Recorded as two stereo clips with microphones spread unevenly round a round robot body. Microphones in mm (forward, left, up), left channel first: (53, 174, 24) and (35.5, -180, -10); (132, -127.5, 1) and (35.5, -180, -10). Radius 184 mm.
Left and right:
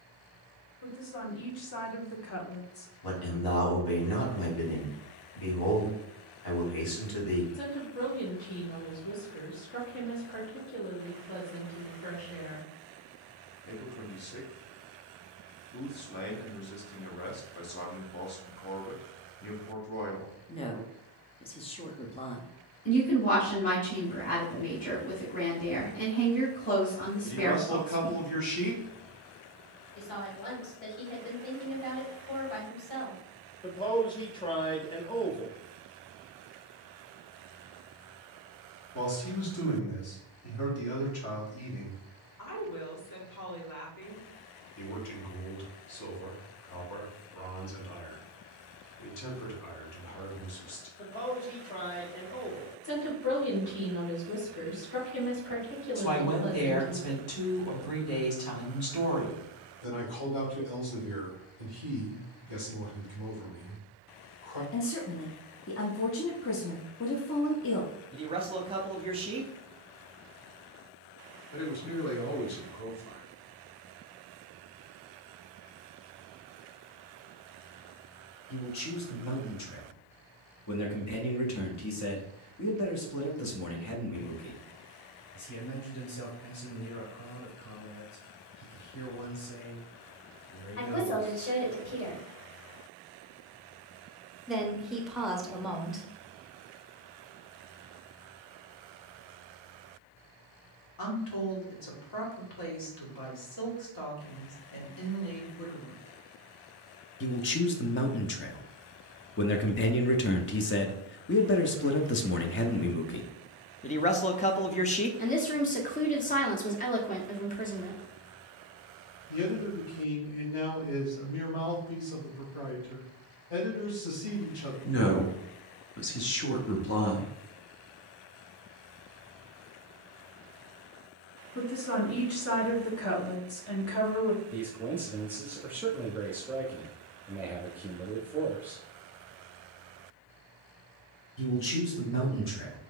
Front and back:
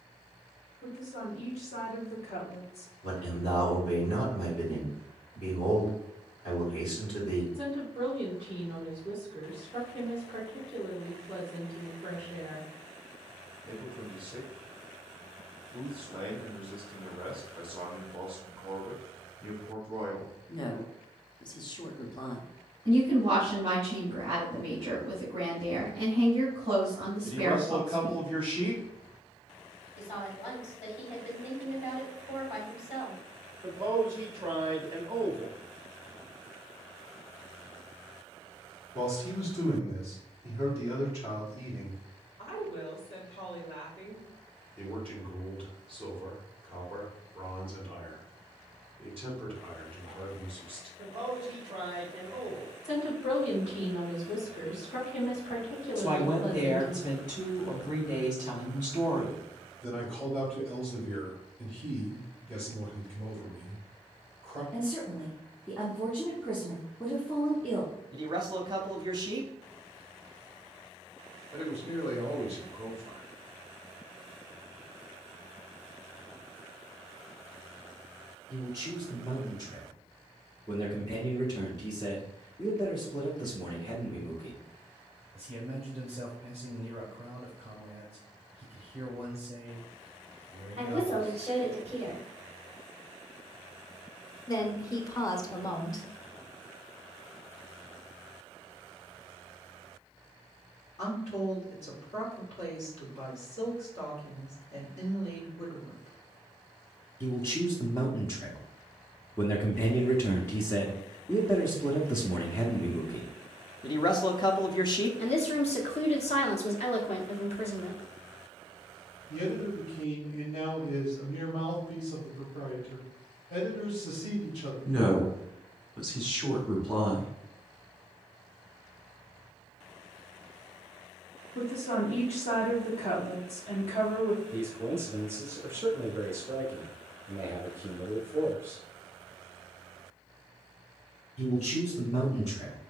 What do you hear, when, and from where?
0.8 s a woman speaking: 60° left, 1.7 m; by 2.9 s 20° left, 1.0 m
3.0 s a man speaking: 70° left, 2.0 m
7.5 s a woman speaking: 110° left, 1.5 m
13.6 s a man speaking: 140° left, 1.1 m
20.5 s a woman speaking: 15° left, 0.7 m
22.9 s a woman speaking: 155° left, 1.5 m
27.2 s a man speaking: 100° left, 1.6 m
29.9 s a woman speaking: 35° left, 2.5 m
33.6 s a man speaking: 165° left, 0.7 m
38.9 s a man speaking: 40° left, 1.8 m
42.4 s a woman speaking: 65° left, 2.0 m
44.8 s a man speaking: 115° left, 1.5 m
51.0 s a man speaking: 155° left, 1.0 m
52.8 s a woman speaking: 60° left, 2 m
56.0 s a woman speaking: 60° left, 2.5 m
59.8 s a man speaking: 110° left, 2.5 m
64.7 s a woman speaking: 115° left, 0.6 m
68.1 s a man speaking: 155° right, 0.8 m
71.5 s a man speaking: 135° left, 1.5 m
78.5 s a man speaking: 80° left, 1.3 m
85.3 s a man speaking: 135° left, 1.9 m
90.8 s a woman speaking: 120° left, 2.5 m
94.5 s a woman speaking: 10° right, 0.9 m
101.0 s a woman speaking: 60° left, 1.8 m
107.2 s a man speaking: 75° left, 0.5 m
113.8 s a man speaking: 20° left, 0.6 m
115.2 s a woman speaking: 20° left, 1.0 m
119.3 s a man speaking: 75° left, 1.9 m
124.8 s a woman speaking: 125° left, 0.8 m
131.6 s a woman speaking: 40° left, 1.6 m
134.5 s a man speaking: 160° right, 0.6 m
141.4 s a man speaking: 30° left, 2.5 m